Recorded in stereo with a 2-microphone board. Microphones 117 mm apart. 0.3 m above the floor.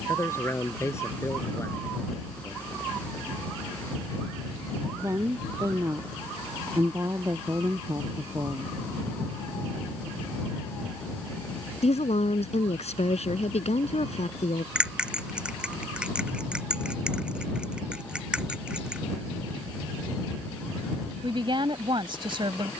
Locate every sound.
0.1 s a man speaking: 25° left (ahead or behind)
4.9 s a woman speaking: 25° right (ahead or behind)
11.8 s a woman speaking: 70° left (ahead or behind)
14.8 s a bell: 5° right (ahead or behind)
21.2 s a woman speaking: 45° right (ahead or behind)